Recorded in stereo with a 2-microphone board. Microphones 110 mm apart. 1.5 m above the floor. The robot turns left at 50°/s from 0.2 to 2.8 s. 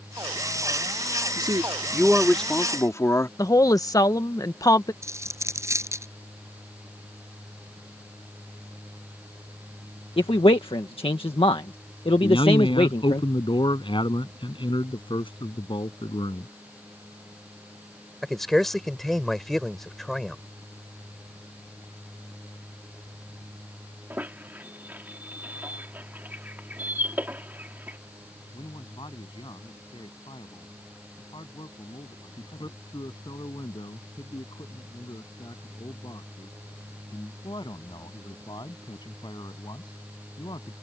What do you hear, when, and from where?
1.4 s a man speaking: 135° right; by 3.3 s 155° left
3.4 s a woman speaking: 35° left (ahead or behind)
5.0 s a dropped coin: 25° right (ahead or behind)
10.2 s a man speaking: 55° left (ahead or behind)
12.2 s a man speaking: 50° left (ahead or behind)
18.2 s a man speaking: centre (ahead or behind)
24.1 s a squeak: 15° right (ahead or behind)
28.5 s a man speaking: 50° left (ahead or behind)
32.4 s a man speaking: 45° left (ahead or behind)
37.4 s a man speaking: 40° left (ahead or behind)